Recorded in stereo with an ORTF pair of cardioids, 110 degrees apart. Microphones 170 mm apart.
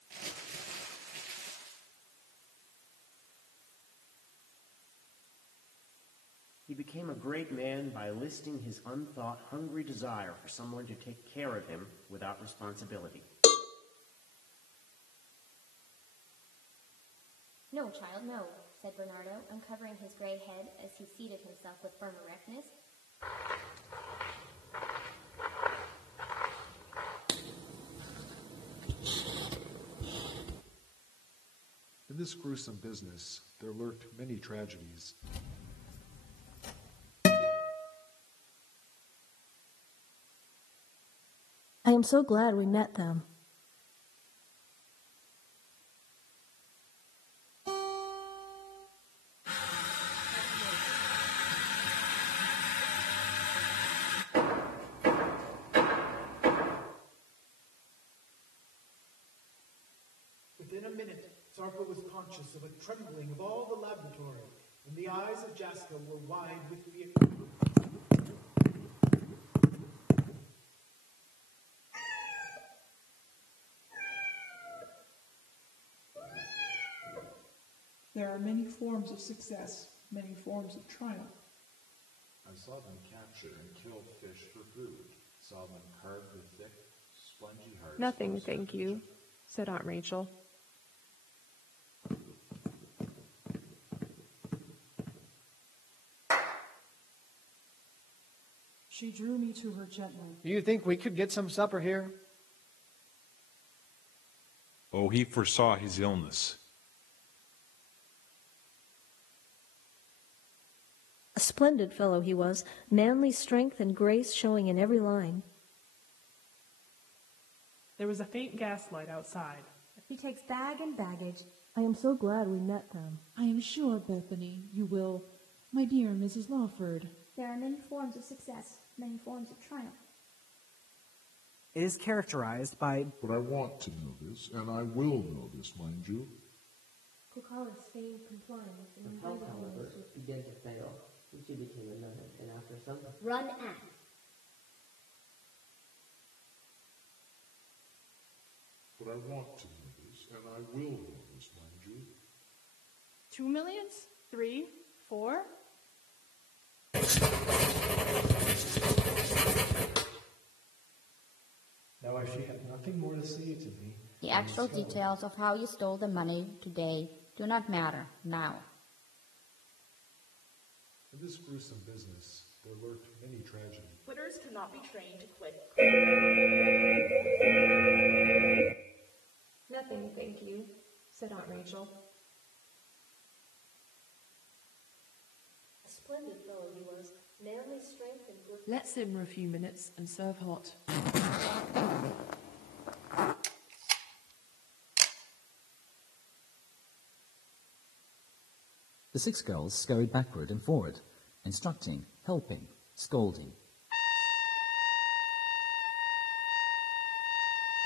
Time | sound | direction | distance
0.1 | crumpling | 70° right | 9 m
6.7 | a man speaking | 10° left | 3 m
13.4 | a cowbell | 45° left | 0.5 m
17.7 | a woman speaking | 30° right | 4 m
23.2 | footsteps | 10° left | 6.5 m
27.3 | writing | 25° right | 1.5 m
32.1 | a man speaking | straight ahead | 2.0 m
35.2 | keys jangling | 60° left | 2.5 m
37.2 | a guitar | 45° left | 2.5 m
41.9 | a woman speaking | 25° left | 0.6 m
47.7 | a guitar | 35° right | 3 m
49.5 | crushing | 55° left | 1.6 m
54.3 | hammering | 65° right | 9 m
60.6 | a man speaking | 45° right | 6.5 m
67.2 | tapping | 10° right | 1.1 m
71.9 | a cat meowing | 15° left | 5.5 m
78.2 | a woman speaking | 40° left | 3 m
82.5 | a man speaking | 30° right | 5.5 m
88.0 | a woman speaking | 10° left | 0.7 m
92.0 | tapping | 5° left | 3 m
96.3 | a clap | 20° right | 5 m
98.9 | a woman speaking | 35° right | 2.5 m
100.4 | a man speaking | straight ahead | 1.0 m
104.9 | a man speaking | 60° left | 0.7 m
111.4 | a woman speaking | 50° left | 0.5 m
118.0 | a woman speaking | 5° left | 2.5 m
120.1 | a woman speaking | 20° right | 2 m
121.8 | a woman speaking | 30° right | 0.7 m
123.4 | a woman speaking | 30° right | 1.0 m
127.4 | a woman speaking | 15° left | 1.6 m
131.8 | a man speaking | 10° left | 0.6 m
133.2 | a man speaking | 25° left | 1.8 m
137.3 | a woman speaking | 55° right | 3.5 m
139.0 | a man speaking | 55° right | 4.5 m
143.2 | a woman speaking | 10° left | 4.5 m
149.0 | a man speaking | 60° right | 5 m
153.3 | a woman speaking | 55° left | 1.2 m
156.9 | writing | 5° left | 4.5 m
160.0 | a snare drum | 25° left | 1.3 m
162.0 | a man speaking | 65° right | 8 m
164.2 | a woman speaking | 25° left | 1.4 m
171.1 | a man speaking | 55° right | 5.5 m
174.1 | a woman speaking | 10° left | 6 m
175.8 | an alarm | 10° right | 0.8 m
179.7 | a woman speaking | 25° right | 5.5 m
185.8 | a woman speaking | 45° right | 7 m
188.7 | a woman speaking | 55° left | 1.0 m
190.9 | a zipper | 60° left | 0.7 m
193.4 | a camera shutter | 55° right | 0.6 m
199.1 | a man speaking | 20° left | 0.8 m
203.9 | a trumpet | 60° left | 0.6 m